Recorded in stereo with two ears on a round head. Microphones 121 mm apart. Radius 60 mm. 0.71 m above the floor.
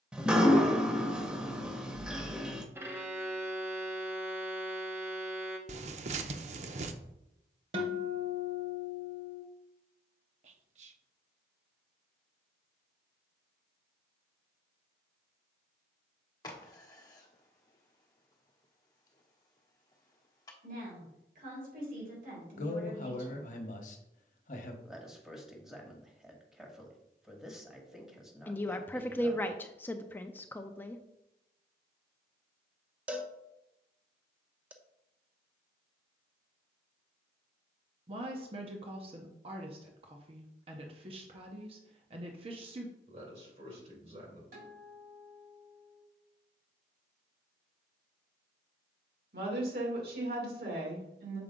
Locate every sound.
0.1 s dripping: 5° right (ahead or behind), 0.8 m
2.8 s a violin: 15° right (ahead or behind), 0.9 m
5.7 s tearing paper: 50° right (ahead or behind), 0.6 m
7.7 s a guitar: 45° right (ahead or behind), 1.6 m
10.4 s whispering: 50° right (ahead or behind), 0.9 m
16.4 s a crack: 25° left (ahead or behind), 1.3 m
20.6 s a woman speaking: 60° right (ahead or behind), 4 m
22.6 s a man speaking: 55° left (ahead or behind), 1.1 m
24.8 s a man speaking: 5° right (ahead or behind), 1.4 m
28.5 s a woman speaking: 15° left (ahead or behind), 0.5 m
33.1 s a cowbell: 10° right (ahead or behind), 0.8 m
38.1 s a woman speaking: 40° right (ahead or behind), 0.8 m
43.1 s a man speaking: 45° right (ahead or behind), 3 m
44.5 s a guitar: 60° right (ahead or behind), 3.5 m
49.3 s a woman speaking: 75° right (ahead or behind), 2.5 m